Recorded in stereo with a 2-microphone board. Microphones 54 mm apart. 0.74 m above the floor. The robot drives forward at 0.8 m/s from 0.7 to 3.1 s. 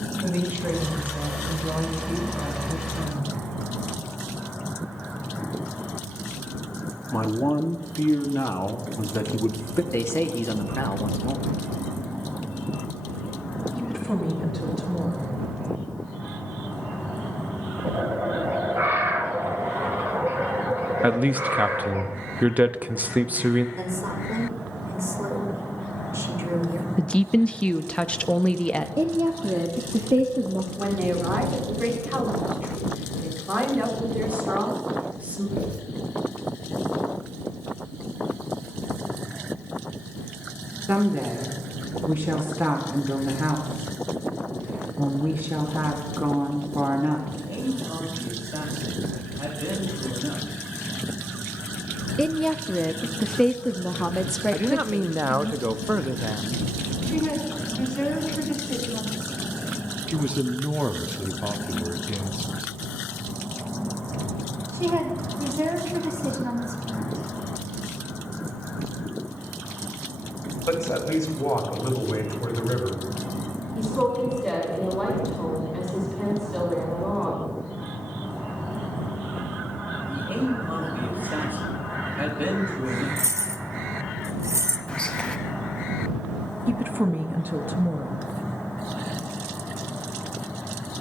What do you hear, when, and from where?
0.2 s a woman speaking: 35° right (ahead or behind), 9 m; by 3.4 s 30° right (ahead or behind), 10.5 m
7.1 s a man speaking: 55° left (ahead or behind), 1.4 m
9.9 s a man speaking: 50° left (ahead or behind), 1.4 m
13.8 s a woman speaking: 5° right (ahead or behind), 7 m
17.8 s a bird: 50° right (ahead or behind), 2 m
21.0 s a man speaking: 30° right (ahead or behind), 0.7 m
23.8 s a woman speaking: 60° right (ahead or behind), 3 m
27.0 s a woman speaking: 20° left (ahead or behind), 0.6 m
29.0 s a woman speaking: 65° right (ahead or behind), 0.9 m
30.8 s a woman speaking: 30° right (ahead or behind), 4.5 m
35.6 s writing: 25° right (ahead or behind), 3.5 m
40.9 s a woman speaking: 40° right (ahead or behind), 2 m
47.3 s a man speaking: 60° right (ahead or behind), 4 m
52.2 s a woman speaking: 10° left (ahead or behind), 0.9 m
54.5 s a man speaking: 40° right (ahead or behind), 0.6 m
57.0 s a woman speaking: 20° left (ahead or behind), 6.5 m
60.1 s a man speaking: 25° right (ahead or behind), 1.1 m
64.7 s a woman speaking: 55° right (ahead or behind), 4 m
70.7 s a man speaking: 80° left, 3.5 m
73.8 s a woman speaking: 5° left (ahead or behind), 6.5 m
80.1 s a man speaking: 35° right (ahead or behind), 3.5 m
83.2 s keys jangling: 60° right (ahead or behind), 0.8 m
84.9 s whispering: 15° left (ahead or behind), 1.0 m
86.7 s a woman speaking: 40° right (ahead or behind), 1.0 m